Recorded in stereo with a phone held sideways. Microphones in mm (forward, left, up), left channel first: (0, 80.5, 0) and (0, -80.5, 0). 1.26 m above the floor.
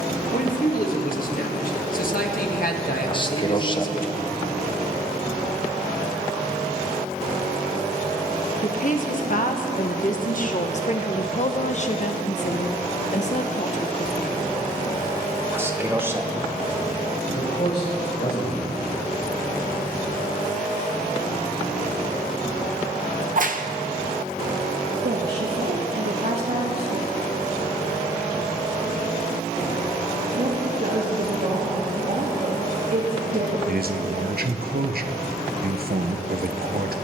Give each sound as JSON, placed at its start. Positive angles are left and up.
{"t": 0.3, "sound": "a man speaking", "side_deg": 60, "distance_m": 1.6}
{"t": 3.1, "sound": "a man speaking", "side_deg": 30, "distance_m": 0.8}
{"t": 8.6, "sound": "a woman speaking", "side_deg": 55, "distance_m": 1.2}
{"t": 10.7, "sound": "a woman speaking", "side_deg": 45, "distance_m": 0.5}
{"t": 15.5, "sound": "a man speaking", "side_deg": -15, "distance_m": 1.0}
{"t": 17.3, "sound": "a man speaking", "side_deg": 85, "distance_m": 5.0}
{"t": 23.2, "sound": "a crack", "side_deg": -55, "distance_m": 0.7}
{"t": 25.0, "sound": "a woman speaking", "side_deg": -80, "distance_m": 1.3}
{"t": 30.4, "sound": "a woman speaking", "side_deg": -70, "distance_m": 2.5}
{"t": 33.7, "sound": "a man speaking", "side_deg": -70, "distance_m": 0.8}